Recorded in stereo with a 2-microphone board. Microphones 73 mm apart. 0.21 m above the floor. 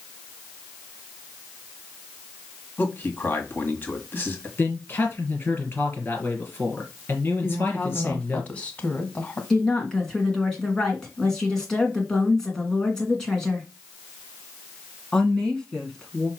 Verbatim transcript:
"Look," he cried, pointing to it. "This is..." Then Catherine had heard him talking that way before, and knew in spite of his saying no. "Do not go through the door to the right, lest you disturb the bones of the lords of the treasure." On May fifth,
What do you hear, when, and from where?
2.8 s a man speaking: 30° left (ahead or behind), 1.6 m
4.6 s a man speaking: 30° left (ahead or behind), 3.5 m
7.4 s a woman speaking: 20° left (ahead or behind), 1.3 m
9.5 s a woman speaking: 10° left (ahead or behind), 2.5 m
15.1 s a woman speaking: 10° left (ahead or behind), 1.7 m